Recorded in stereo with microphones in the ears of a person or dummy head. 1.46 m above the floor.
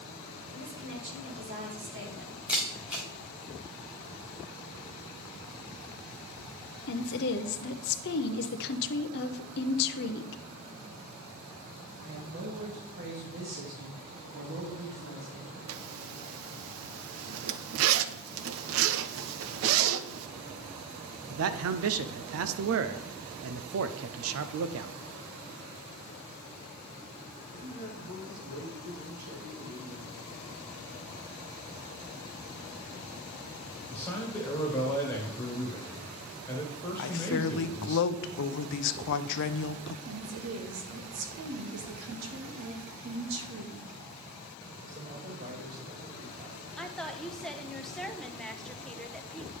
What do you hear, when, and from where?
0.5 s a woman speaking: 60° right (ahead or behind), 4 m
2.5 s a camera shutter: 5° right (ahead or behind), 1.7 m
6.9 s a woman speaking: 55° left (ahead or behind), 0.8 m
12.0 s a woman speaking: 50° right (ahead or behind), 2.0 m
15.7 s a zipper: 75° right (ahead or behind), 0.6 m
21.3 s a man speaking: 70° right (ahead or behind), 0.5 m
27.5 s a man speaking: 80° right, 3.5 m
33.9 s a man speaking: 10° left (ahead or behind), 1.5 m
37.0 s a woman speaking: 65° left (ahead or behind), 0.6 m
40.0 s a woman speaking: 85° right, 1.7 m
44.9 s a man speaking: 40° right (ahead or behind), 2.5 m
46.8 s a woman speaking: 5° left (ahead or behind), 0.8 m